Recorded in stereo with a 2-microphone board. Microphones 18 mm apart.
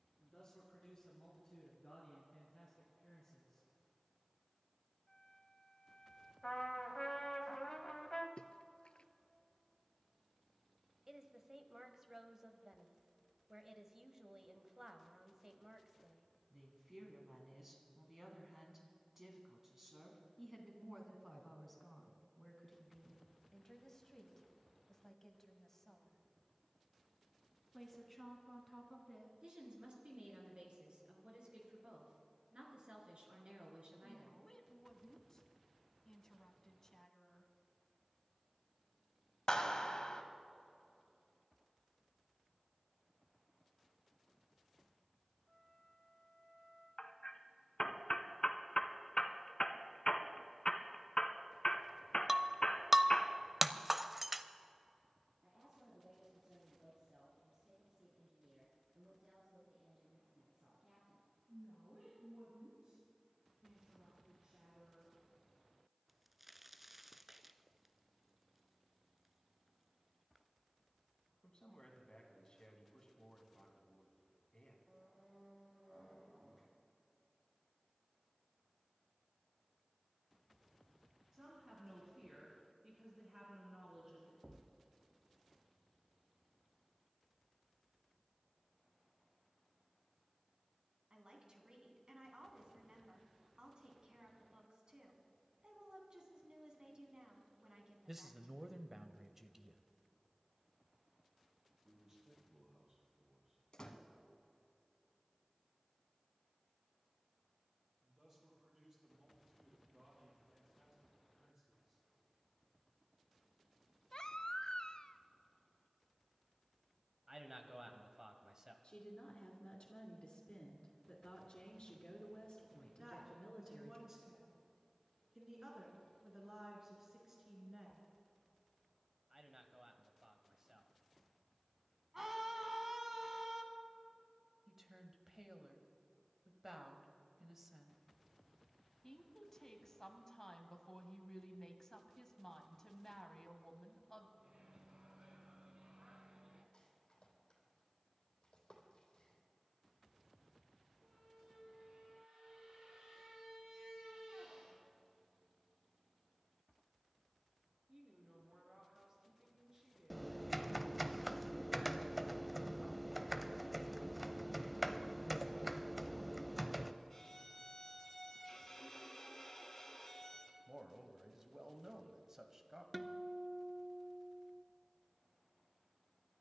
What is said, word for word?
and thus were produced a multitude of gaudy and fantastic appearances. It is the Saint Mark's Rose of Venice, where it is usually in flower on Saint Mark's Day. The inferior man is, on the other hand, difficult to serve. He had been more than five hours gone. Where could he be? Entering a street was like entering a cellar. Place a trump on top of the... Decisions must be made on the basis of what is good for both, not the selfish or narrow wish of either. No, it wouldn't, interrupted Chatterer. And looked out to look the engine and never saw the captain. No, it wouldn't, interrupted Chatterer. From somewhere at the back of the shed, he pushed forward a block of wood. And... Some have no fear because they have no knowledge of it. I like to read, and I always remember. I'll take care of the books, too. They will look just as new as they do now when I get them This back. Is the northern boundary of Judea. Be respectful, House of Force. And thus were produced a multitude of gaudy and fantastic appearances. I do not go out in the fog myself. She did not have much money to spend, but thought James should go to West Point to that get the military. In one tale. In the other were the lives of sixteen men. I do not go out in the fog myself. He turned paler, but bowed in assent. It will take some time before he really makes up his mind to marry a woman of... He knew no more about housekeeping than she did. Moreover, it is well known that such Scotland...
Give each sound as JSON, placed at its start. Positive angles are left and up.
{"t": 0.2, "sound": "a man speaking", "side_deg": 40, "distance_m": 4.0}
{"t": 5.1, "sound": "a flute", "side_deg": 35, "distance_m": 1.5}
{"t": 6.4, "sound": "a trumpet", "side_deg": 35, "distance_m": 1.3}
{"t": 8.4, "sound": "a splash", "side_deg": 75, "distance_m": 0.7}
{"t": 11.1, "sound": "a woman speaking", "side_deg": -30, "distance_m": 1.3}
{"t": 16.5, "sound": "a woman speaking", "side_deg": -20, "distance_m": 2.0}
{"t": 20.4, "sound": "a woman speaking", "side_deg": 5, "distance_m": 2.5}
{"t": 23.5, "sound": "a woman speaking", "side_deg": 20, "distance_m": 1.9}
{"t": 27.7, "sound": "a woman speaking", "side_deg": 5, "distance_m": 2.5}
{"t": 29.4, "sound": "a woman speaking", "side_deg": -70, "distance_m": 4.0}
{"t": 34.0, "sound": "a woman speaking", "side_deg": 25, "distance_m": 1.7}
{"t": 39.5, "sound": "a clap", "side_deg": 45, "distance_m": 1.3}
{"t": 45.5, "sound": "a flute", "side_deg": -50, "distance_m": 5.0}
{"t": 47.0, "sound": "hammering", "side_deg": 45, "distance_m": 1.0}
{"t": 52.3, "sound": "breaking glass", "side_deg": -20, "distance_m": 0.6}
{"t": 55.4, "sound": "a woman speaking", "side_deg": -40, "distance_m": 4.0}
{"t": 61.5, "sound": "a woman speaking", "side_deg": -60, "distance_m": 4.0}
{"t": 66.1, "sound": "a crack", "side_deg": -10, "distance_m": 0.6}
{"t": 71.4, "sound": "a man speaking", "side_deg": 55, "distance_m": 2.5}
{"t": 74.9, "sound": "a squeak", "side_deg": -15, "distance_m": 2.5}
{"t": 81.3, "sound": "a woman speaking", "side_deg": -35, "distance_m": 3.5}
{"t": 84.4, "sound": "a thud", "side_deg": -45, "distance_m": 1.8}
{"t": 91.1, "sound": "a woman speaking", "side_deg": -55, "distance_m": 3.0}
{"t": 98.1, "sound": "a man speaking", "side_deg": -20, "distance_m": 0.9}
{"t": 101.8, "sound": "a man speaking", "side_deg": -30, "distance_m": 6.0}
{"t": 103.7, "sound": "a door slam", "side_deg": 50, "distance_m": 1.9}
{"t": 108.0, "sound": "a man speaking", "side_deg": -25, "distance_m": 6.5}
{"t": 114.1, "sound": "a baby crying", "side_deg": 45, "distance_m": 0.5}
{"t": 117.3, "sound": "a man speaking", "side_deg": -35, "distance_m": 1.4}
{"t": 118.8, "sound": "a woman speaking", "side_deg": 65, "distance_m": 2.5}
{"t": 123.0, "sound": "a woman speaking", "side_deg": -25, "distance_m": 3.0}
{"t": 129.3, "sound": "a man speaking", "side_deg": -35, "distance_m": 1.2}
{"t": 132.1, "sound": "a scream", "side_deg": -25, "distance_m": 1.8}
{"t": 134.7, "sound": "a woman speaking", "side_deg": -20, "distance_m": 1.5}
{"t": 139.0, "sound": "a woman speaking", "side_deg": 25, "distance_m": 1.4}
{"t": 144.4, "sound": "a microwave", "side_deg": -50, "distance_m": 1.6}
{"t": 146.7, "sound": "a rattle", "side_deg": 60, "distance_m": 3.0}
{"t": 151.0, "sound": "a squeak", "side_deg": -60, "distance_m": 3.5}
{"t": 157.9, "sound": "a woman speaking", "side_deg": -40, "distance_m": 3.5}
{"t": 160.1, "sound": "typing on a keyboard", "side_deg": -5, "distance_m": 0.7}
{"t": 167.1, "sound": "a violin", "side_deg": 25, "distance_m": 1.7}
{"t": 170.7, "sound": "a man speaking", "side_deg": -25, "distance_m": 1.4}
{"t": 172.9, "sound": "a guitar", "side_deg": 5, "distance_m": 0.6}